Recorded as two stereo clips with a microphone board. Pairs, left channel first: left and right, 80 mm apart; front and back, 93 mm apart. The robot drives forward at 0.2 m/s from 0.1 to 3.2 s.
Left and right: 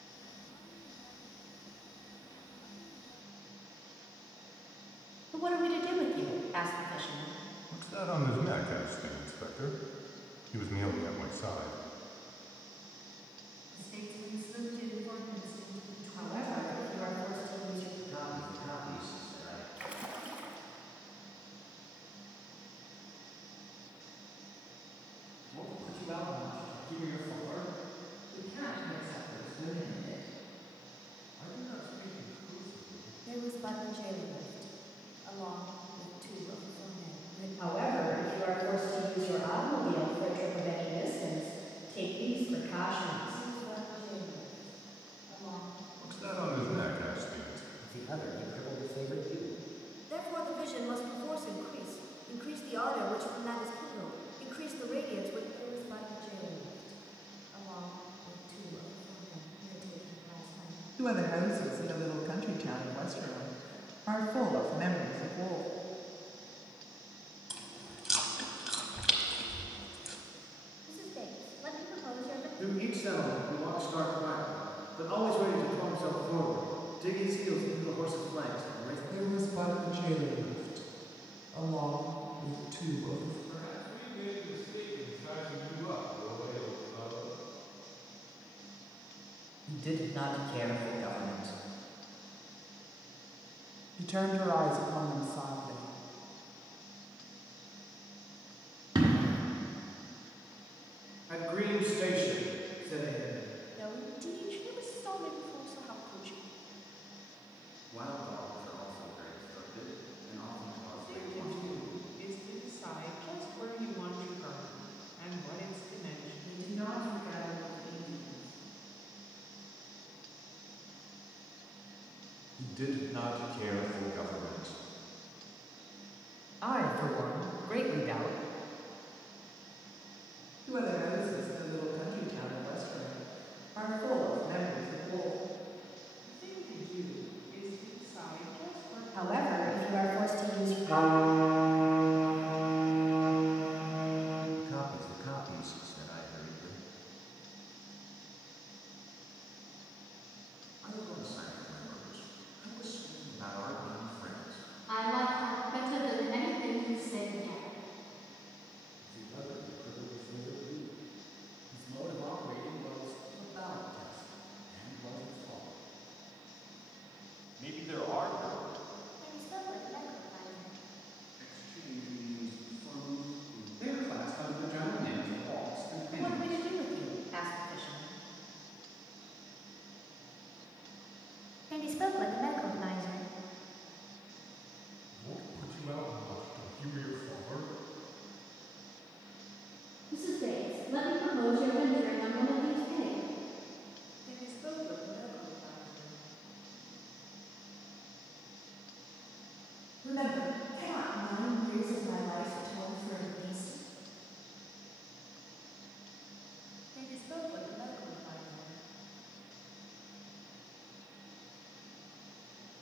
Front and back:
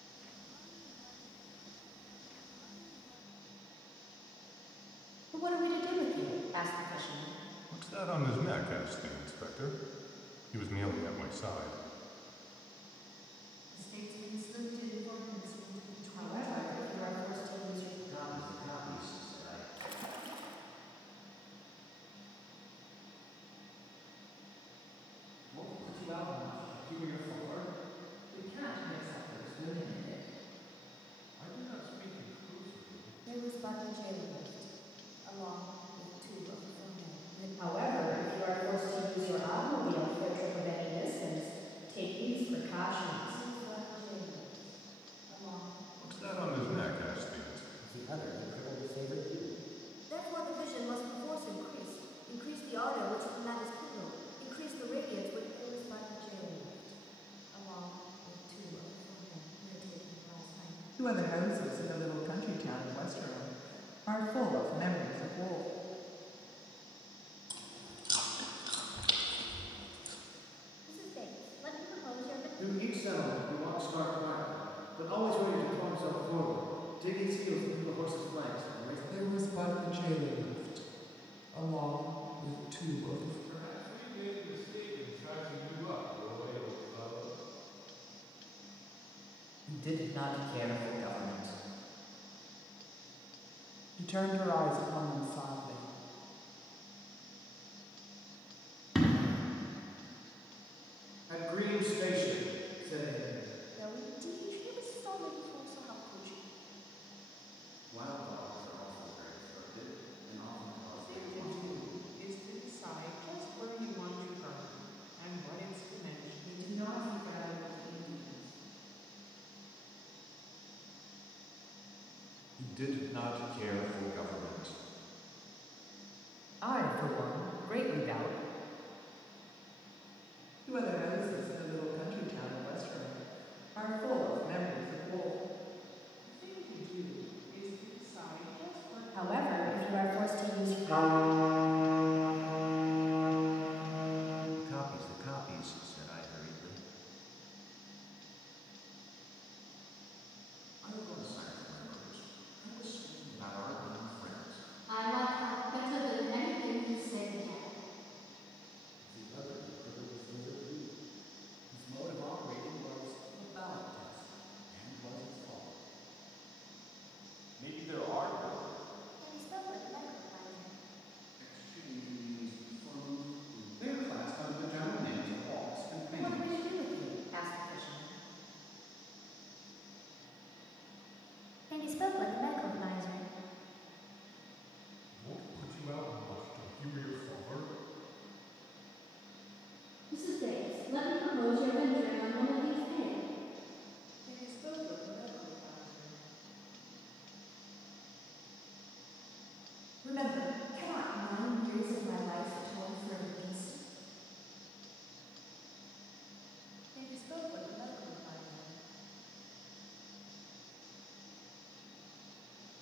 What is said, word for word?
What are we to do with you? Asked the fisherman. What's that on his neck? Asked the inspector. He was kneeling at my side. The statesman slipped in for an instant. However, if you are forced to use your God with copies, said I. Won't put you out much. Give me your floor. We can't mix up with women in it. I do not speak exclusively. There was but the jailer left, along with two of the foremen. However, if you are forced to use your automobile for a trip of any distance, take these precautions. What's that on his neck? Asked the The other incredibly favored you. Therefore the vision must perforce increase. Increase the ardor which from that is kindled. Increase the radiance which goes by the jailer left, along with two of the foremen meditating last night. Two other houses in a little country town in Westerland are full of memories of war. Missus Bates, let me propose your... You each gentleman who want to start flat, but always ready to throw himself forward, dig his heels into the horse's flanks, and race. There was but the jailer left, along with two of the... Perhaps we made a mistake in sizing you up, royal fellow. You did not care for government. She turned her eyes upon them silently. At Green Station, said Henry. No, indeed, it was so many folks, so how could you? Wild dogs are also very destructive, and often cause their too is to decide just where you want to go, and what its dimension. You do not regret what the Indians. He did not care for government. I, for one, greatly doubt. Two other houses in a little country town in Westerland are full of memories of war. The thing to do is to decide just where... However, if you are forced to use... Copies are copies, said I hurriedly. I was going to sign for my murders. I was speaking about our being friends. I like her better than anything you said again. The other incredibly favored you. His mode of operating was a ballot test, and was as follows. Maybe there are girls. And he spoke like a medical advisor. Exchange means funds. Their class under the general name of hawks and pennies. What are we to do with you? Asked the fisherman. And he spoke like a medical advisor. Won't put you out much to humor your father. Missus Bates, let me propose your venturing on one of these days. And he spoke like a medical advisor. Remember, cannot nine years of my life atone for a beast? And he spoke like a medical advisor.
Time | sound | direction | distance
5.3 | a woman speaking | 160° right | 1.5 m
7.7 | a man speaking | 85° left | 1.0 m
13.7 | a woman speaking | 145° right | 2.0 m
16.1 | a woman speaking | 150° right | 2 m
18.0 | a man speaking | 165° left | 3 m
19.8 | a splash | 160° right | 0.7 m
25.4 | a man speaking | straight behind | 1.6 m
28.3 | a woman speaking | 145° left | 2.5 m
31.4 | a man speaking | 110° left | 1.9 m
33.3 | a woman speaking | 170° right | 1.3 m
37.6 | a woman speaking | 150° left | 1.5 m
43.3 | a woman speaking | 170° left | 2.5 m
46.0 | a man speaking | 80° right | 1.3 m
47.8 | a man speaking | 155° left | 1.4 m
50.1 | a woman speaking | 5° right | 1.1 m
55.5 | a woman speaking | 80° right | 1.7 m
61.0 | a woman speaking | 45° right | 1.1 m
67.5 | chewing | 175° right | 0.7 m
70.9 | a woman speaking | 55° right | 1.0 m
72.6 | a man speaking | straight behind | 2.5 m
79.1 | a woman speaking | 90° right | 1.9 m
83.5 | a man speaking | 135° left | 2 m
89.7 | a man speaking | 160° left | 1.6 m
94.0 | a woman speaking | 55° right | 1.0 m
99.0 | an explosion | 90° right | 1.4 m
101.3 | a man speaking | 160° right | 2.5 m
103.8 | a woman speaking | 170° left | 1.0 m
107.9 | a man speaking | straight behind | 2.5 m
110.9 | a woman speaking | 150° left | 1.5 m
116.5 | a woman speaking | 160° right | 3 m
122.6 | a man speaking | 110° right | 1.9 m
126.6 | a man speaking | 145° right | 1.1 m
130.7 | a woman speaking | 90° right | 1.4 m
136.3 | a woman speaking | 155° left | 1.2 m
139.1 | a woman speaking | 125° right | 1.7 m
140.9 | a trumpet | 125° right | 0.8 m
144.6 | a man speaking | 90° left | 1.3 m
150.8 | a man speaking | 120° right | 2.5 m
154.9 | a woman speaking | 170° left | 2 m
159.0 | a man speaking | 165° left | 2.5 m
161.7 | a man speaking | 105° right | 1.9 m
167.6 | a man speaking | 165° right | 1.3 m
169.2 | a woman speaking | 155° left | 1.7 m
171.4 | a man speaking | 175° right | 3 m
173.8 | a man speaking | 135° right | 3 m
176.1 | a woman speaking | 165° right | 1.1 m
181.7 | a woman speaking | 10° left | 0.9 m
185.1 | a man speaking | 50° right | 1.9 m
190.1 | a woman speaking | 155° right | 3 m
194.3 | a woman speaking | 175° right | 3 m
200.0 | a woman speaking | 120° left | 1.7 m
206.9 | a woman speaking | 135° right | 1.8 m